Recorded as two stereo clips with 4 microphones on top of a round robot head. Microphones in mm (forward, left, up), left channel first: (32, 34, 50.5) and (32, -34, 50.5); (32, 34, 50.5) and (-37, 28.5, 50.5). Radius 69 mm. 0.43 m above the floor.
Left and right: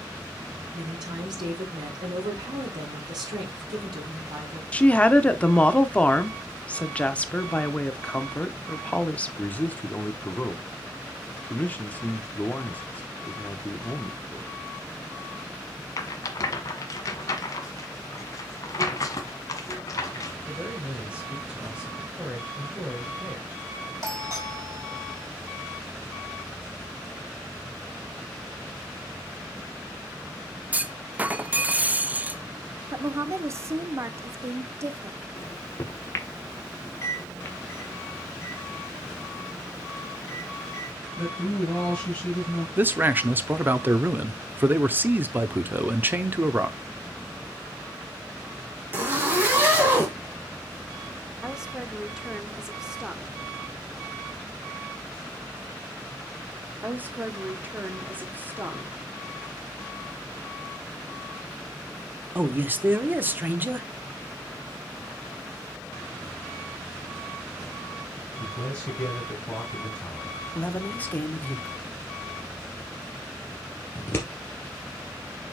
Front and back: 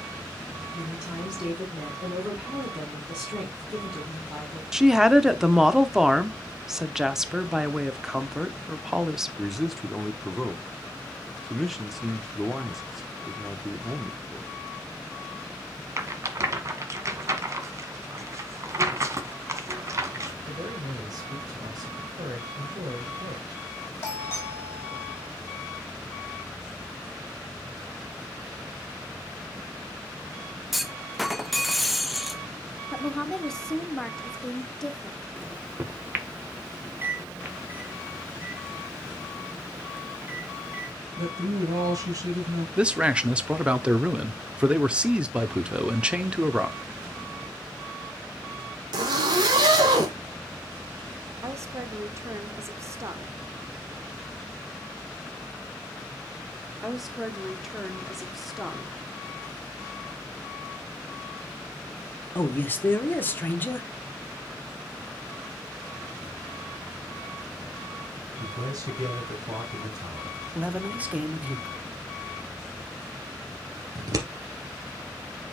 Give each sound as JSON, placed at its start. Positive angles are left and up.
{"t": 0.7, "sound": "a woman speaking", "azimuth_deg": -95, "distance_m": 4.5}
{"t": 4.7, "sound": "a woman speaking", "azimuth_deg": 115, "distance_m": 0.9}
{"t": 9.4, "sound": "a man speaking", "azimuth_deg": 100, "distance_m": 1.0}
{"t": 16.0, "sound": "a rattle", "azimuth_deg": 140, "distance_m": 1.4}
{"t": 20.5, "sound": "a man speaking", "azimuth_deg": -165, "distance_m": 2.5}
{"t": 24.0, "sound": "a doorbell", "azimuth_deg": -50, "distance_m": 4.0}
{"t": 30.7, "sound": "a clunk", "azimuth_deg": -90, "distance_m": 0.6}
{"t": 32.9, "sound": "a woman speaking", "azimuth_deg": -75, "distance_m": 1.0}
{"t": 35.4, "sound": "a microwave", "azimuth_deg": 130, "distance_m": 1.7}
{"t": 41.2, "sound": "a woman speaking", "azimuth_deg": 160, "distance_m": 3.0}
{"t": 42.8, "sound": "a man speaking", "azimuth_deg": -115, "distance_m": 0.8}
{"t": 48.9, "sound": "a zipper", "azimuth_deg": -160, "distance_m": 2.0}
{"t": 51.4, "sound": "a woman speaking", "azimuth_deg": -170, "distance_m": 1.2}
{"t": 56.8, "sound": "a woman speaking", "azimuth_deg": -90, "distance_m": 1.2}
{"t": 62.4, "sound": "a man speaking", "azimuth_deg": -40, "distance_m": 1.0}
{"t": 68.4, "sound": "a man speaking", "azimuth_deg": 165, "distance_m": 4.5}
{"t": 70.5, "sound": "a man speaking", "azimuth_deg": 135, "distance_m": 1.6}
{"t": 74.0, "sound": "scissors", "azimuth_deg": 155, "distance_m": 2.0}